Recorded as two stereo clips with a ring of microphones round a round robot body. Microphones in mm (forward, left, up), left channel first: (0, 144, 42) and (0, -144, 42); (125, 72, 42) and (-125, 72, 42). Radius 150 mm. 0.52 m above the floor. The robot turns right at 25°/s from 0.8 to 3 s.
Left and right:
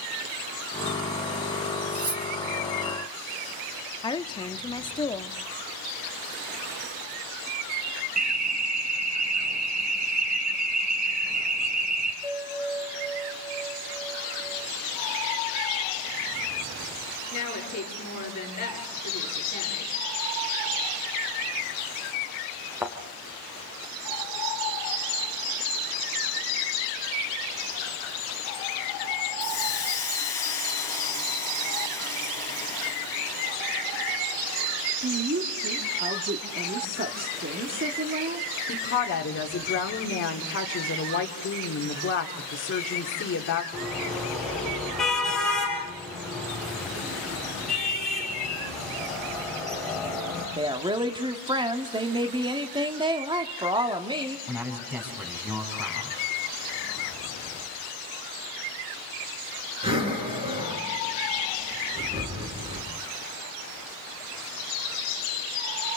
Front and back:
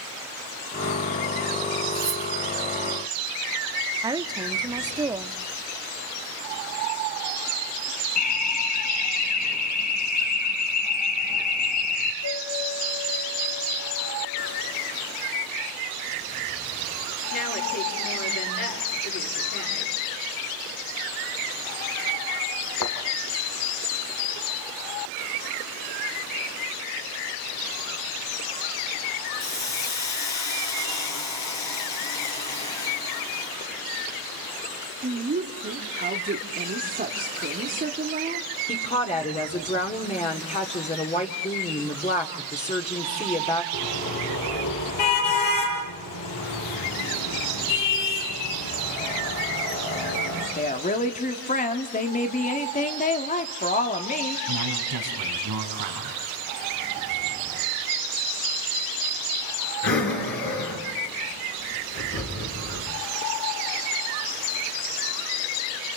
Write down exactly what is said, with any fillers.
I returned to my stool. Now it takes more than X to produce a candy. Do you think I'll do any such thing, Second Layer? He caught at it as a drowning man catches at a white gleam in the black of the surging sea about him. They are really true friends. They may be anything they like for all of me. Nice guess what is your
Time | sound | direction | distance
1.9 | cutlery clinking | 120° right | 4 m
4.0 | a woman speaking | 135° left | 0.9 m
8.2 | an alarm | 25° right | 4 m
12.2 | a bell | 15° right | 10 m
17.3 | a woman speaking | 30° left | 6.5 m
22.8 | a thud | 5° right | 4.5 m
29.4 | a hiss | 10° left | 4 m
35.0 | a woman speaking | 135° right | 1.4 m
38.7 | a woman speaking | 55° left | 1.9 m
43.7 | a car horn | straight ahead | 8 m
50.6 | a woman speaking | 30° right | 1.4 m
54.5 | a man speaking | 175° right | 5.5 m
59.8 | breathing | 15° right | 5 m